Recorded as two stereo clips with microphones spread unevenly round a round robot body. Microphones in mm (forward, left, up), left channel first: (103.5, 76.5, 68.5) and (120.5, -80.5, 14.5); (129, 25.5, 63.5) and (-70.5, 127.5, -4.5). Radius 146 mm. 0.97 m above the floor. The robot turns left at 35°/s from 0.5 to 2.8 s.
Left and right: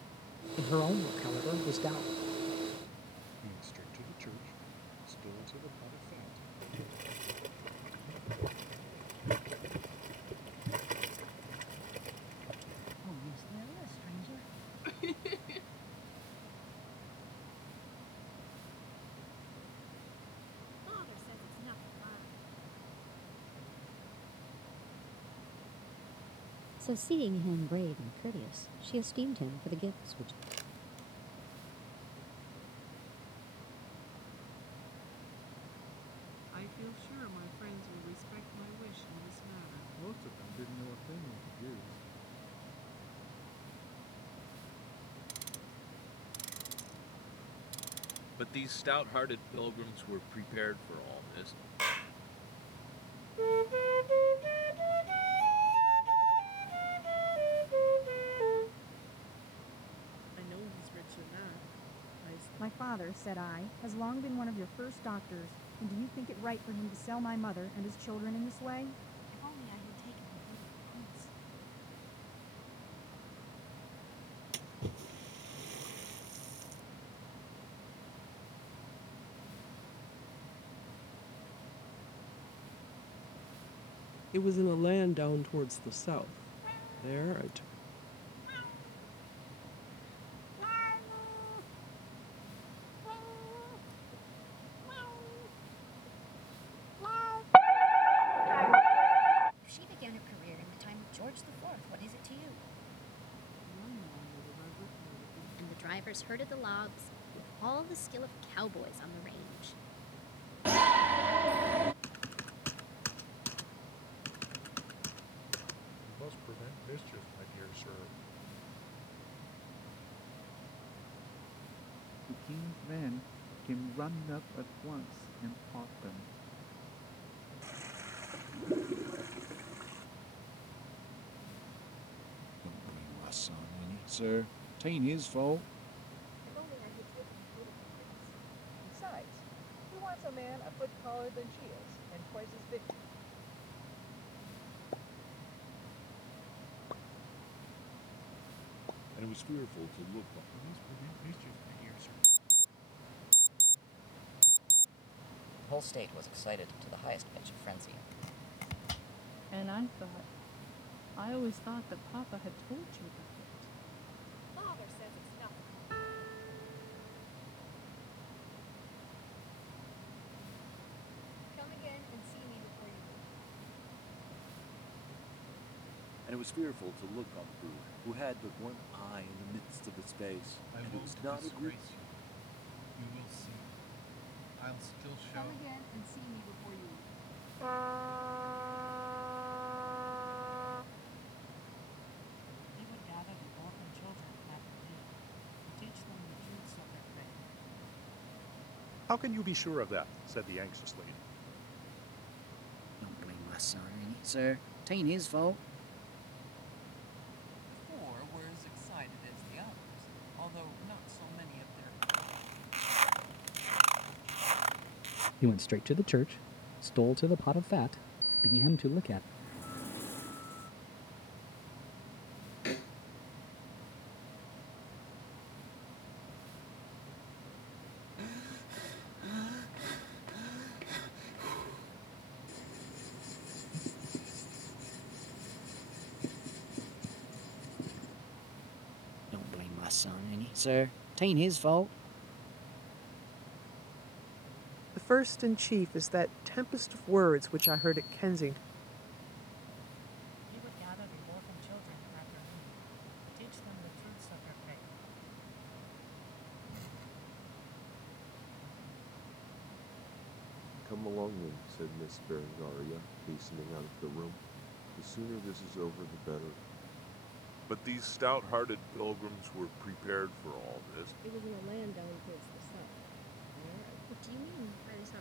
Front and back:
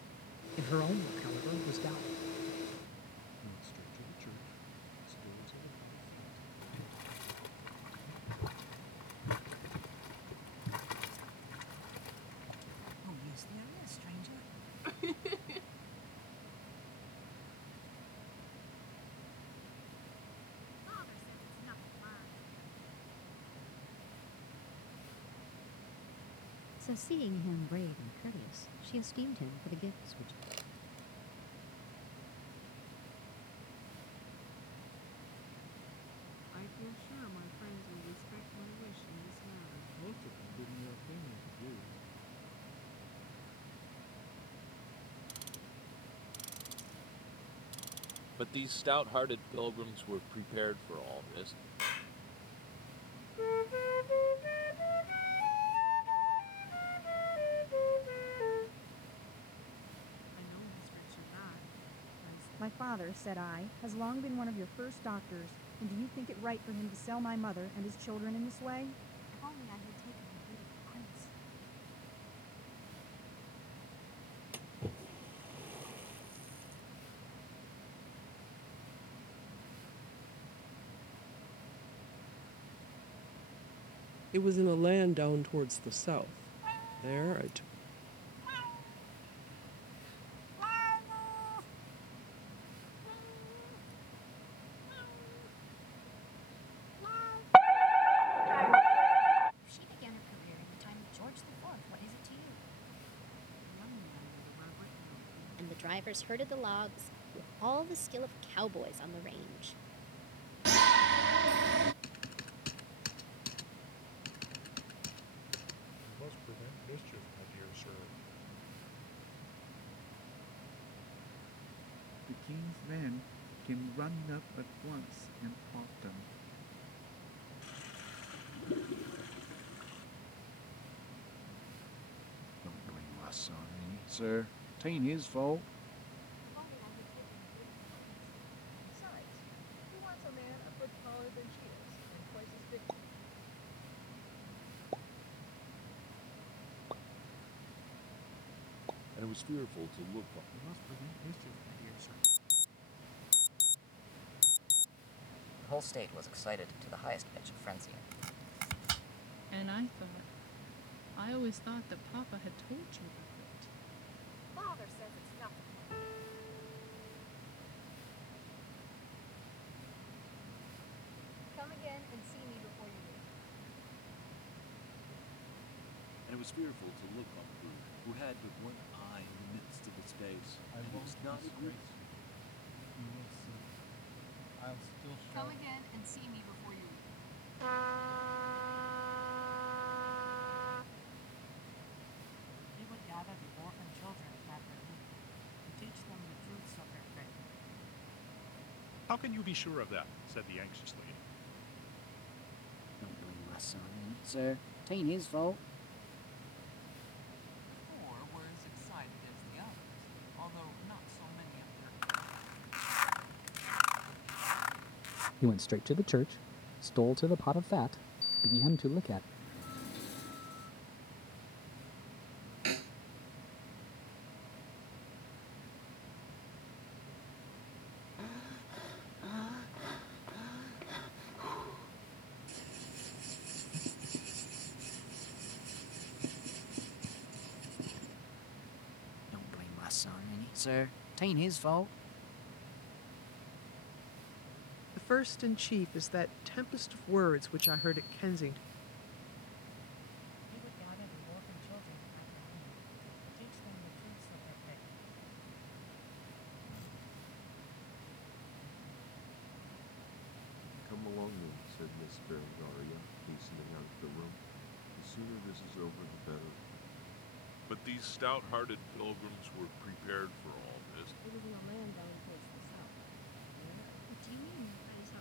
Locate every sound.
0.6 s a man speaking: 30° left; by 2.1 s 20° right
3.4 s a man speaking: 65° right
6.6 s boiling: 45° right
13.0 s a man speaking: 175° right
14.8 s laughter: 75° left
20.9 s a woman speaking: 30° right
26.8 s a woman speaking: 55° right
30.4 s crumpling: 135° right
36.5 s a woman speaking: 80° right
40.0 s a man speaking: 30° left
45.3 s ticking: 135° right
48.4 s a man speaking: 105° left
51.8 s a clap: straight ahead
53.4 s a flute: 25° right
60.4 s a woman speaking: 45° right
62.6 s a woman speaking: 170° right
69.3 s a woman speaking: 50° left
74.5 s a splash: 120° right
84.3 s a woman speaking: 155° left
86.6 s a cat meowing: 135° left
93.0 s a cat meowing: 10° left
97.5 s a fire alarm: 150° right
99.6 s a woman speaking: 50° right
103.7 s a woman speaking: 175° left
105.6 s a woman speaking: 125° left
110.7 s a shout: 160° right
112.0 s typing on a keyboard: 20° left
116.0 s a man speaking: 35° left
122.3 s a man speaking: 170° right
127.6 s a toilet flushing: 10° right
132.6 s a man speaking: 130° right
136.5 s a woman speaking: 65° right
138.8 s a woman speaking: 5° right
142.9 s a pop: 85° left
149.2 s a man speaking: 150° left
150.5 s a man speaking: 75° left
152.2 s an alarm: 70° right
155.6 s a man speaking: 50° left
158.1 s chopping: 160° left
159.5 s a woman speaking: 160° right
164.6 s a woman speaking: 50° left
165.9 s a piano: 90° right
171.5 s a woman speaking: 70° left
176.3 s a man speaking: 15° right
180.7 s a man speaking: 100° right
185.3 s a woman speaking: 175° left
187.6 s a trumpet: 170° left
192.8 s a man speaking: 55° left
199.1 s a man speaking: 15° right
203.0 s a man speaking: 100° right
207.7 s a woman speaking: 50° right
212.0 s a zipper: 55° right
215.4 s a man speaking: 50° left
218.2 s a sliding door: 20° left
222.7 s a snare drum: 145° left
228.2 s breathing: 115° right
232.5 s scissors: 140° left
239.3 s a man speaking: 35° right
245.0 s a woman speaking: 45° right
247.6 s a bicycle bell: 40° left
250.5 s a man speaking: 85° right
256.7 s an explosion: 60° right
260.9 s a man speaking: 25° right
267.7 s a man speaking: 40° right
271.2 s a woman speaking: 65° right
274.1 s a woman speaking: 65° right